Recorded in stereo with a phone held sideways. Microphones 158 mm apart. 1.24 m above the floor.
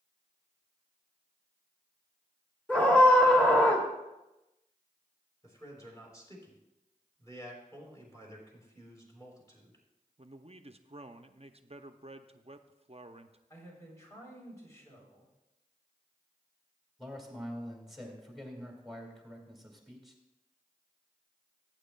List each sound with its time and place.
2.7 s a scream: 10° left (ahead or behind), 2.5 m
5.4 s a man speaking: 20° left (ahead or behind), 3.5 m
10.2 s a man speaking: 40° right (ahead or behind), 0.6 m
13.5 s a man speaking: 20° left (ahead or behind), 3.5 m
17.0 s a man speaking: centre (ahead or behind), 2 m